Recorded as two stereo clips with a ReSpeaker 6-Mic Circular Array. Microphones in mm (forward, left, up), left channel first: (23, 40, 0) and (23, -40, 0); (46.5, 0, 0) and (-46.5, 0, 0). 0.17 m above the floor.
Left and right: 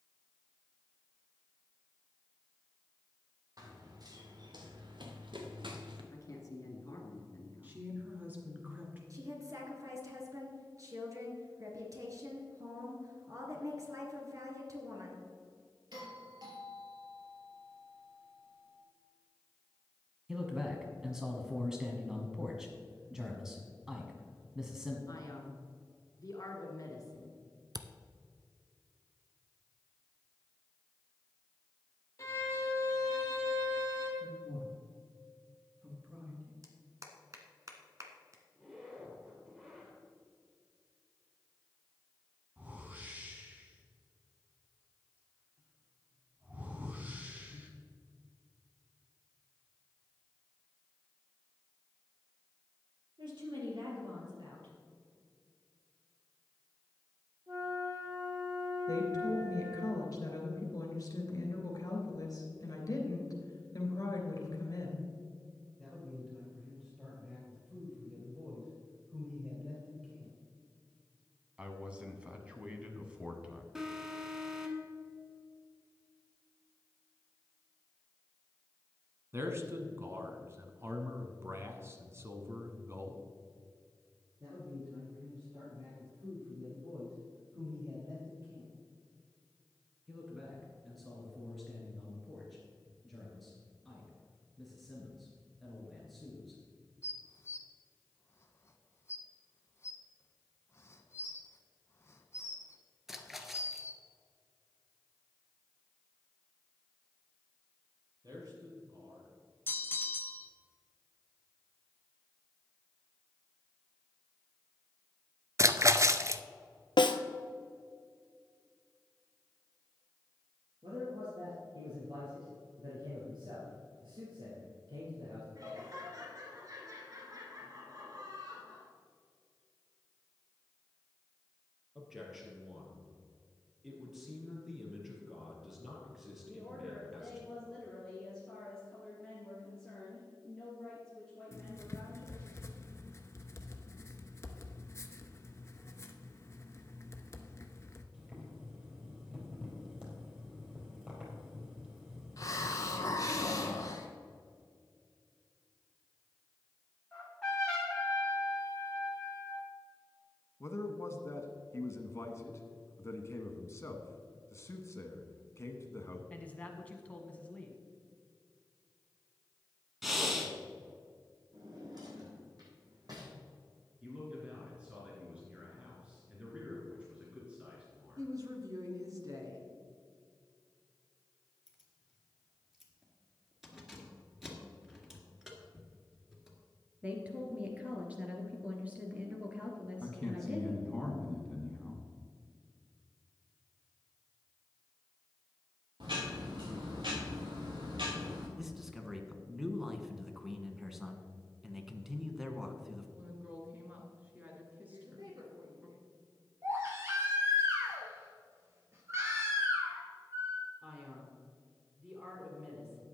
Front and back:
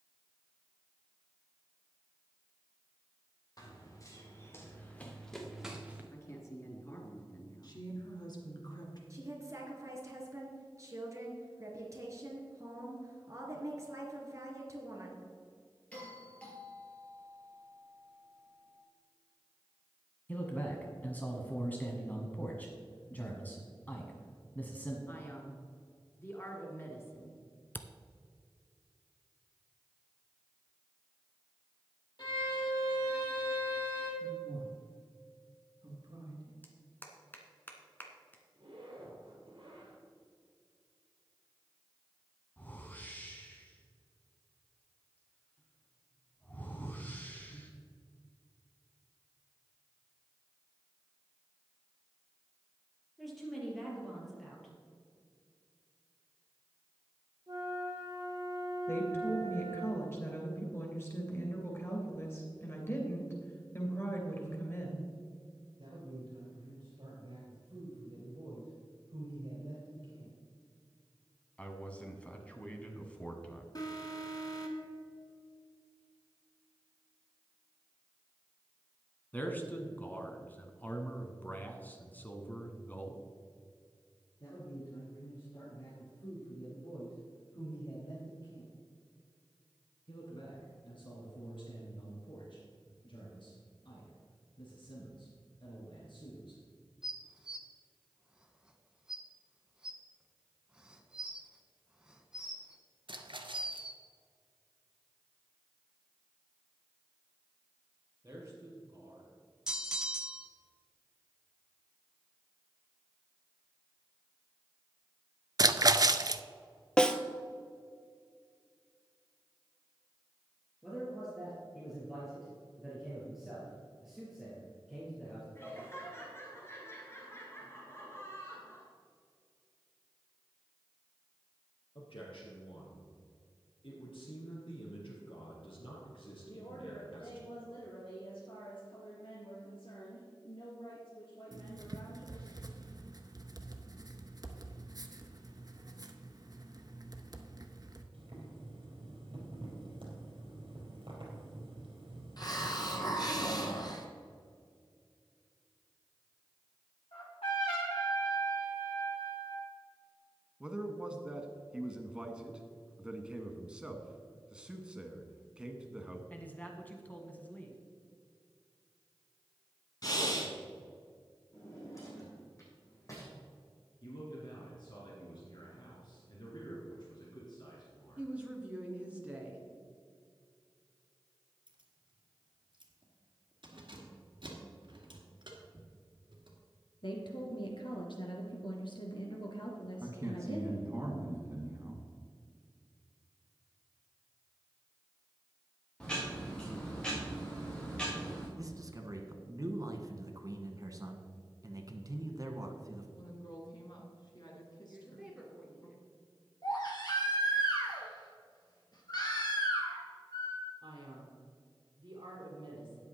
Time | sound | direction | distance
3.6 | running footsteps | 50° right | 3.5 m
6.1 | a man speaking | 55° left | 2 m
7.6 | a woman speaking | 25° right | 2.5 m
9.1 | a woman speaking | 130° right | 2.5 m
15.9 | a doorbell | 75° right | 4.5 m
20.3 | a man speaking | 20° right | 1.3 m
25.1 | a man speaking | 60° left | 2 m
27.8 | a camera shutter | 65° right | 0.7 m
32.2 | a violin | 40° left | 3 m
34.2 | a man speaking | 150° right | 3 m
36.6 | a clap | 60° right | 1.6 m
38.5 | a zipper | 165° right | 3 m
42.6 | a whoosh | 45° right | 1.5 m
53.2 | a woman speaking | 90° right | 4 m
57.5 | a flute | 130° right | 4.5 m
58.9 | a woman speaking | 55° left | 3 m
65.8 | a man speaking | 165° right | 4 m
71.6 | a man speaking | 45° right | 1.4 m
73.8 | an alarm | 5° right | 1.6 m
79.3 | a man speaking | 60° right | 1.3 m
84.4 | a man speaking | 45° right | 4 m
90.1 | a man speaking | straight ahead | 3.5 m
97.0 | dishes clattering | 105° left | 1.0 m
103.1 | a splash | 175° right | 1.1 m
108.2 | a man speaking | 125° right | 4 m
109.7 | a bell | 105° left | 0.8 m
115.6 | a splash | 135° right | 0.5 m
117.0 | a snare drum | 80° left | 0.8 m
120.8 | a man speaking | 95° right | 3 m
125.5 | laughter | 55° right | 2.5 m
131.9 | a man speaking | 5° right | 4 m
136.5 | a woman speaking | 10° left | 2.5 m
141.5 | writing | 140° left | 1.0 m
148.1 | boiling | 165° right | 4 m
152.4 | a hiss | 45° left | 1.4 m
157.1 | a trumpet | 10° left | 4.5 m
160.6 | a man speaking | 105° left | 1.2 m
166.3 | a man speaking | 45° left | 1.4 m
170.0 | breathing | straight ahead | 1.7 m
171.5 | a drawer | 55° right | 4 m
174.0 | a man speaking | 15° right | 3 m
178.2 | a woman speaking | 110° right | 2 m
181.7 | keys jangling | 175° right | 2 m
187.0 | a woman speaking | 20° right | 2.5 m
190.0 | a man speaking | 170° left | 1.4 m
196.0 | ticking | 80° right | 4 m
198.6 | a man speaking | 175° right | 1.3 m
203.2 | a woman speaking | 25° right | 2.5 m
204.9 | a woman speaking | 100° right | 2.5 m
206.6 | a baby crying | 35° right | 2.5 m
210.8 | a man speaking | 155° right | 4.5 m